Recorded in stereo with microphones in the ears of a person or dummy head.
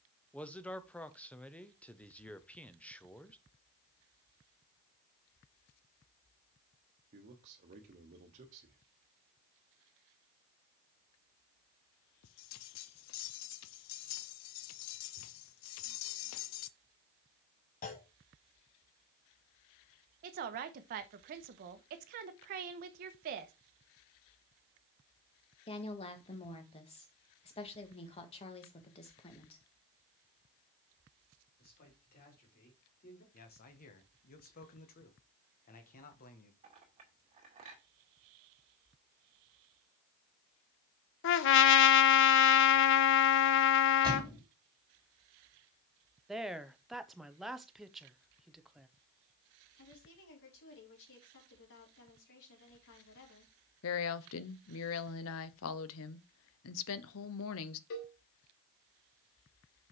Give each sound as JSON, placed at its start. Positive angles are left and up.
{"t": 0.3, "sound": "a man speaking", "side_deg": 5, "distance_m": 0.8}
{"t": 7.1, "sound": "a man speaking", "side_deg": -40, "distance_m": 1.2}
{"t": 12.2, "sound": "a bell", "side_deg": 80, "distance_m": 0.6}
{"t": 17.8, "sound": "a clunk", "side_deg": 40, "distance_m": 1.2}
{"t": 20.2, "sound": "a woman speaking", "side_deg": -45, "distance_m": 1.0}
{"t": 25.7, "sound": "a woman speaking", "side_deg": 35, "distance_m": 1.7}
{"t": 31.6, "sound": "a man speaking", "side_deg": 45, "distance_m": 3.0}
{"t": 33.3, "sound": "a man speaking", "side_deg": 45, "distance_m": 1.6}
{"t": 36.6, "sound": "a clink", "side_deg": -30, "distance_m": 2.0}
{"t": 41.2, "sound": "a trumpet", "side_deg": 60, "distance_m": 0.6}
{"t": 44.0, "sound": "a thud", "side_deg": -20, "distance_m": 2.5}
{"t": 46.3, "sound": "a woman speaking", "side_deg": 0, "distance_m": 0.7}
{"t": 49.8, "sound": "a woman speaking", "side_deg": 65, "distance_m": 4.0}
{"t": 53.8, "sound": "a woman speaking", "side_deg": 75, "distance_m": 0.9}
{"t": 57.9, "sound": "a cowbell", "side_deg": 45, "distance_m": 1.4}